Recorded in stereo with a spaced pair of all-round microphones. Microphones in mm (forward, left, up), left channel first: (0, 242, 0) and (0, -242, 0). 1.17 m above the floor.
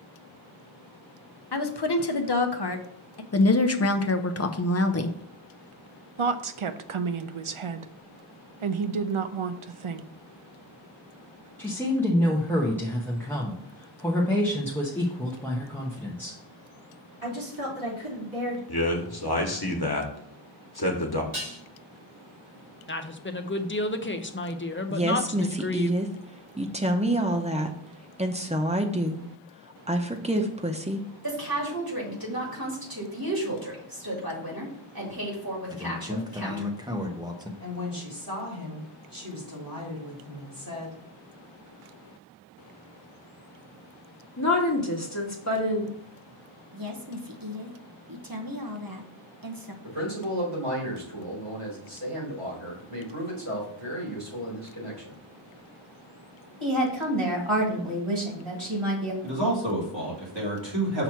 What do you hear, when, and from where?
1.5 s a woman speaking: 50° left (ahead or behind), 0.7 m
3.3 s a woman speaking: 30° left (ahead or behind), 0.5 m
6.2 s a woman speaking: 75° right (ahead or behind), 0.6 m
11.6 s a woman speaking: 5° left (ahead or behind), 0.8 m
17.2 s a woman speaking: 65° right (ahead or behind), 3.5 m
18.7 s a man speaking: 50° left (ahead or behind), 1.2 m
21.3 s dishes clattering: 75° right (ahead or behind), 2 m
22.9 s a woman speaking: 25° left (ahead or behind), 0.6 m
24.9 s a woman speaking: 15° right (ahead or behind), 0.5 m
31.2 s a woman speaking: 45° right (ahead or behind), 2.5 m
35.7 s a man speaking: 10° right (ahead or behind), 0.9 m
37.6 s a woman speaking: 50° right (ahead or behind), 3 m
44.4 s a woman speaking: 35° left (ahead or behind), 1.5 m
46.7 s a woman speaking: 45° right (ahead or behind), 0.9 m
49.8 s a man speaking: 80° right, 3.5 m
56.6 s a woman speaking: 70° right (ahead or behind), 2 m
59.2 s a man speaking: 60° right (ahead or behind), 2.5 m